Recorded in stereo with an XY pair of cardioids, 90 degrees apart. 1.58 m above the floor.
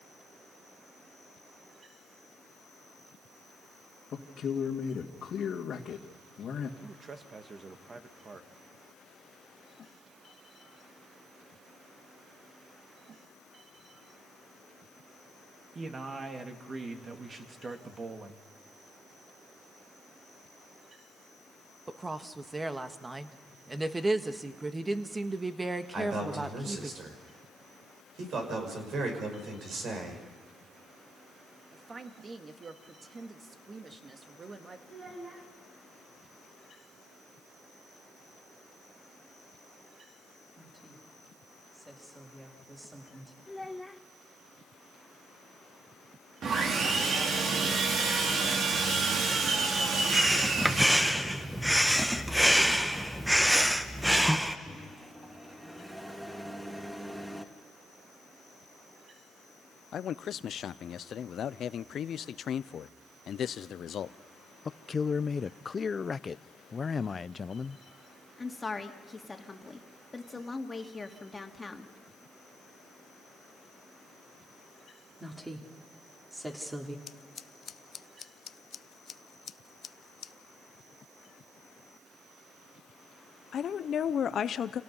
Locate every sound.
4.1 s a man speaking: 60° left, 2 m
6.8 s a man speaking: 45° right, 1.7 m
15.8 s a man speaking: 45° right, 2.5 m
21.9 s a woman speaking: 25° right, 1.6 m
25.9 s a man speaking: 70° right, 5.5 m
31.7 s a woman speaking: 40° right, 1.9 m
34.9 s a child speaking: 50° right, 8.5 m
40.6 s a woman speaking: 20° right, 7 m
43.5 s a child speaking: 5° left, 1.4 m
46.4 s sawing: 65° right, 2 m
50.1 s breathing: 10° right, 1.1 m
54.7 s a microwave: 15° right, 2 m
59.9 s a man speaking: 60° left, 0.6 m
64.7 s a man speaking: 35° left, 0.5 m
68.4 s a woman speaking: 20° left, 2.5 m
75.2 s a woman speaking: 25° right, 3.5 m
77.1 s scissors: 50° left, 0.5 m
83.5 s a woman speaking: 60° left, 0.8 m